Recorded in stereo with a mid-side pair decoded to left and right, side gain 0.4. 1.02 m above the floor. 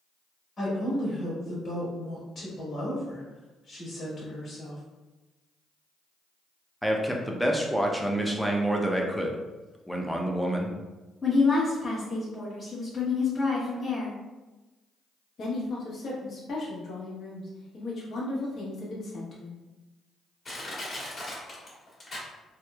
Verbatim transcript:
I only hope the boat won't tipple over, she said to herself. I have kept the best watch on Miss Langmore that I could, went on the woman. When he last passed these borders, he was bringing his bride from Ayr. Then he thought of certain special drawing rooms in which wonderful things had been said to him.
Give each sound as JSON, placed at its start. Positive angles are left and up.
{"t": 0.6, "sound": "a woman speaking", "azimuth_deg": 45, "distance_m": 1.4}
{"t": 6.8, "sound": "a man speaking", "azimuth_deg": 0, "distance_m": 0.5}
{"t": 11.2, "sound": "a woman speaking", "azimuth_deg": 35, "distance_m": 0.9}
{"t": 15.4, "sound": "a woman speaking", "azimuth_deg": 55, "distance_m": 1.0}
{"t": 20.4, "sound": "crushing", "azimuth_deg": 40, "distance_m": 1.3}